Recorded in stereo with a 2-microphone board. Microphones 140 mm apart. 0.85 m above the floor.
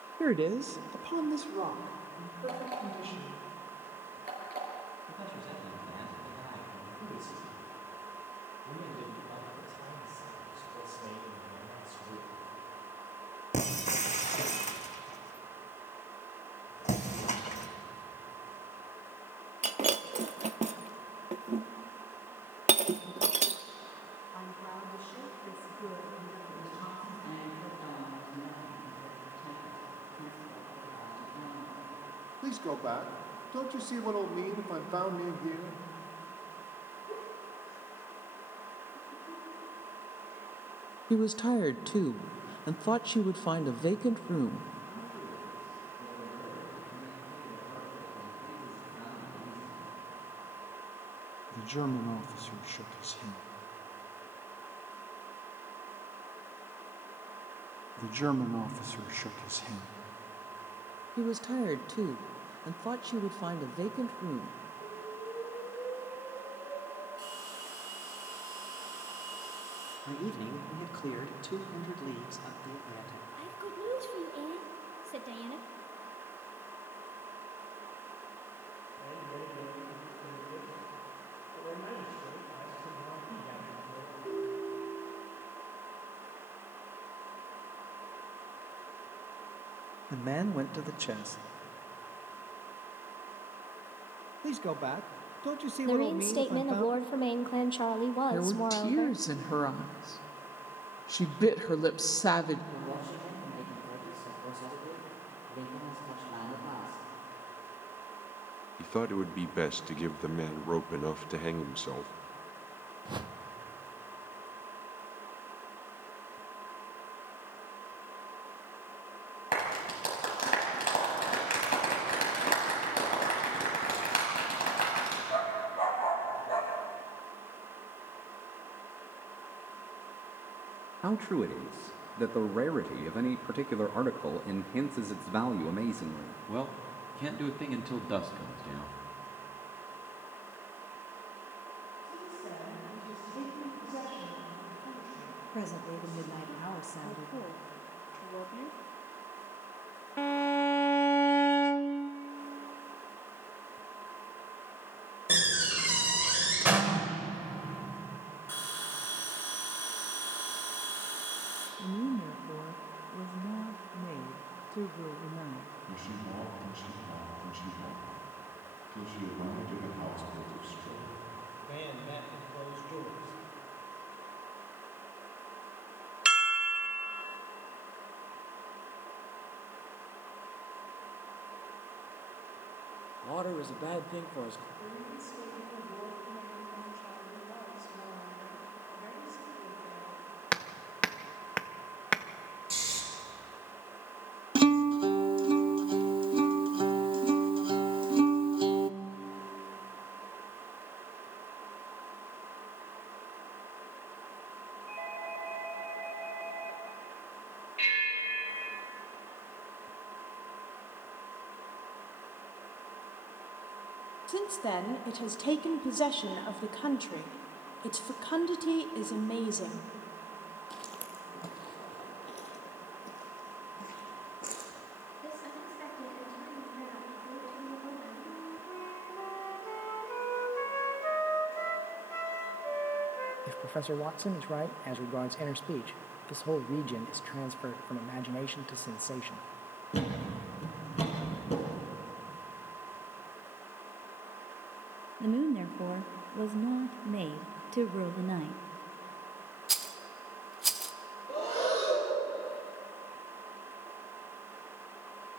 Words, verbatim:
Here it is, upon this rock, in perfect condition. Professor's at the end of the bag from the fluid system. We didn't like the tiny sounds what's made in the last week. I'm glad the ship is good. Please go back. Don't you see what it'll mean if I'm found near here? He was tired, too, and thought she would find a vacant room. The German officer shook his head. The German officer shook his head. He was tired, too, and thought she would find a vacant room. By evening, we had cleared two hundred leagues up the Atlantic. I have good news for you, Anne, said Diana. The man went to the chest. Please go back. Don't you see what it'll mean? The reinstatement of Lord Fermain Clan Charlie was, there were moreover, tears in her eyes. She bit her lips savagely. He thought it would be best to give the man rope enough to hang himself. How true it is that the rarity of any particular article enhances its value amazingly. Well, can't do a thing until dust comes down. Presently the midnight hour sounded. I love you. The moon, therefore, was not made to rule the night. And she walked and she walked and she walked, till she arrived at the house built of straw. Van met and closed doors. Water is a bad thing for us. Since then, it has taken possession of the country. Its fecundity is amazing. If Professor Watson is right as regards inner speech, this whole region is transferred from imagination to sensation. The moon, therefore, was not made to rule the night.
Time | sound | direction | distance
0.2 | a woman speaking | 10° right (ahead or behind) | 0.5 m
2.5 | an alarm clock | 85° right | 6.5 m
5.1 | a man speaking | 35° right (ahead or behind) | 7 m
7.0 | a man speaking | 75° right (ahead or behind) | 5 m
13.5 | breaking glass | 60° left (ahead or behind) | 2 m
19.6 | breaking glass | 55° right (ahead or behind) | 0.7 m
24.3 | a woman speaking | 15° left (ahead or behind) | 6 m
26.5 | a woman speaking | 35° left (ahead or behind) | 6.5 m
32.4 | a man speaking | 30° right (ahead or behind) | 1.9 m
37.1 | a giggle | 60° left (ahead or behind) | 4 m
41.1 | a woman speaking | 30° left (ahead or behind) | 0.6 m
44.9 | a man speaking | 20° left (ahead or behind) | 9.5 m
51.5 | a man speaking | 50° left (ahead or behind) | 0.9 m
58.0 | a man speaking | 15° right (ahead or behind) | 1.1 m
61.2 | a woman speaking | 30° right (ahead or behind) | 0.7 m
64.8 | an explosion | 70° left (ahead or behind) | 6.5 m
67.2 | a bell | 30° right (ahead or behind) | 9 m
70.0 | a man speaking | 35° left (ahead or behind) | 1.6 m
73.4 | a woman speaking | 50° right (ahead or behind) | 1.8 m
79.0 | a man speaking | 30° left (ahead or behind) | 4.5 m
84.2 | a ringtone | 25° right (ahead or behind) | 2.5 m
90.1 | a man speaking | 15° right (ahead or behind) | 0.9 m
94.4 | a man speaking | 50° right (ahead or behind) | 0.6 m
95.9 | a woman speaking | 35° left (ahead or behind) | 0.8 m
98.3 | a woman speaking | 25° left (ahead or behind) | 0.8 m
102.7 | a man speaking | 60° right (ahead or behind) | 3 m
108.8 | a man speaking | 5° left (ahead or behind) | 0.6 m
113.0 | a whoosh | 35° right (ahead or behind) | 0.6 m
119.5 | a clap | 85° left | 5.5 m
125.3 | a dog barking | 50° left (ahead or behind) | 8.5 m
131.0 | a man speaking | 15° right (ahead or behind) | 0.7 m
136.5 | a man speaking | 5° right (ahead or behind) | 1.2 m
142.0 | a woman speaking | 75° left (ahead or behind) | 5.5 m
145.5 | a woman speaking | 50° left (ahead or behind) | 1.3 m
147.0 | a woman speaking | 70° left (ahead or behind) | 1.3 m
150.2 | a violin | 15° left (ahead or behind) | 0.5 m
155.3 | a door slam | 15° right (ahead or behind) | 3 m
158.5 | a bell | 15° left (ahead or behind) | 3.5 m
161.8 | a woman speaking | 20° left (ahead or behind) | 0.8 m
165.9 | a man speaking | 80° right | 8.5 m
171.6 | a man speaking | 65° left (ahead or behind) | 4 m
176.2 | a chime | 10° right (ahead or behind) | 0.9 m
183.2 | a man speaking | 35° left (ahead or behind) | 0.9 m
184.8 | a woman speaking | 20° left (ahead or behind) | 10 m
190.5 | hammering | 10° left (ahead or behind) | 0.7 m
192.7 | snoring | 45° right (ahead or behind) | 4.5 m
194.6 | a guitar | 35° right (ahead or behind) | 0.6 m
204.9 | a doorbell | 65° right (ahead or behind) | 5 m
207.8 | a bell | 50° left (ahead or behind) | 6.5 m
214.3 | a woman speaking | 35° left (ahead or behind) | 1.3 m
220.7 | footsteps | 5° left (ahead or behind) | 1.8 m
225.2 | a woman speaking | 10° left (ahead or behind) | 8.5 m
228.2 | a flute | 20° left (ahead or behind) | 2.0 m
233.5 | a man speaking | 10° left (ahead or behind) | 0.6 m
239.9 | a thud | 50° left (ahead or behind) | 4.5 m
245.2 | a woman speaking | 60° right (ahead or behind) | 0.6 m
249.7 | a rattle | centre (ahead or behind) | 0.8 m
251.3 | breathing | 50° left (ahead or behind) | 5 m